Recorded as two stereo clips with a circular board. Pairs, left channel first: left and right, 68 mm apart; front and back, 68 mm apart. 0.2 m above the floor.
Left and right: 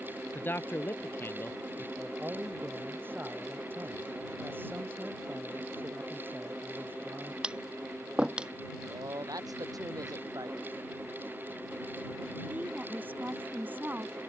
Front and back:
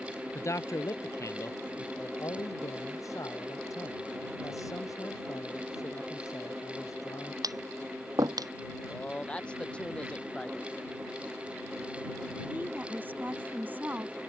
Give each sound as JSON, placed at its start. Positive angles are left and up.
{"t": 0.3, "sound": "a man speaking", "azimuth_deg": 35}
{"t": 2.0, "sound": "a man speaking", "azimuth_deg": -30}
{"t": 7.4, "sound": "tapping", "azimuth_deg": -165}
{"t": 8.8, "sound": "a man speaking", "azimuth_deg": -75}
{"t": 12.5, "sound": "a woman speaking", "azimuth_deg": -135}